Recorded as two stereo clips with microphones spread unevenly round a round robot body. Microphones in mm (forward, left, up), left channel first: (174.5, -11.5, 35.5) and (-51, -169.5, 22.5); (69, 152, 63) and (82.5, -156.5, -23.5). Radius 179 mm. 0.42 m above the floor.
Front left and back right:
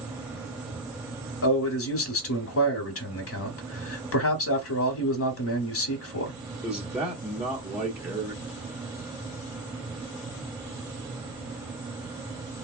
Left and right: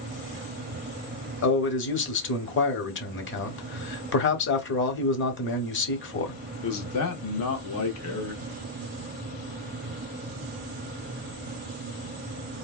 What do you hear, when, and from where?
1.4 s a man speaking: 35° left, 1.1 m
6.6 s a man speaking: 135° left, 0.9 m